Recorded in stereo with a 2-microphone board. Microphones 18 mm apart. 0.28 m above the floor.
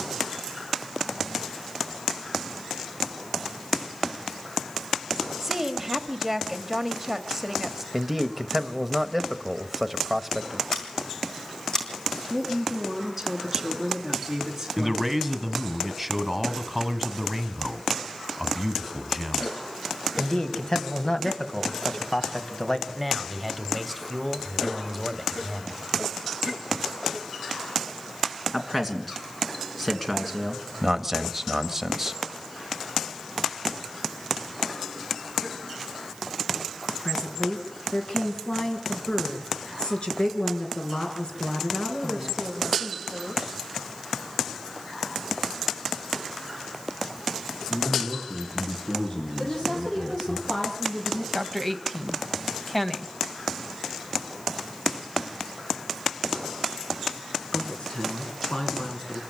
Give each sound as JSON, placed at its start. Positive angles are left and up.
{"t": 5.4, "sound": "a woman speaking", "side_deg": -15, "distance_m": 1.3}
{"t": 7.9, "sound": "a man speaking", "side_deg": -5, "distance_m": 0.9}
{"t": 10.7, "sound": "scissors", "side_deg": 25, "distance_m": 3.5}
{"t": 12.3, "sound": "a woman speaking", "side_deg": -20, "distance_m": 3.0}
{"t": 14.8, "sound": "a man speaking", "side_deg": 0, "distance_m": 1.6}
{"t": 20.2, "sound": "a man speaking", "side_deg": 35, "distance_m": 2.0}
{"t": 22.9, "sound": "a man speaking", "side_deg": 10, "distance_m": 1.6}
{"t": 28.5, "sound": "a man speaking", "side_deg": 0, "distance_m": 3.0}
{"t": 30.8, "sound": "a man speaking", "side_deg": -15, "distance_m": 1.0}
{"t": 37.0, "sound": "a woman speaking", "side_deg": 70, "distance_m": 4.5}
{"t": 41.9, "sound": "a woman speaking", "side_deg": -5, "distance_m": 7.0}
{"t": 47.7, "sound": "a man speaking", "side_deg": 60, "distance_m": 4.5}
{"t": 49.4, "sound": "a woman speaking", "side_deg": 20, "distance_m": 10.0}
{"t": 51.3, "sound": "a woman speaking", "side_deg": 5, "distance_m": 1.3}
{"t": 57.5, "sound": "a man speaking", "side_deg": 40, "distance_m": 4.5}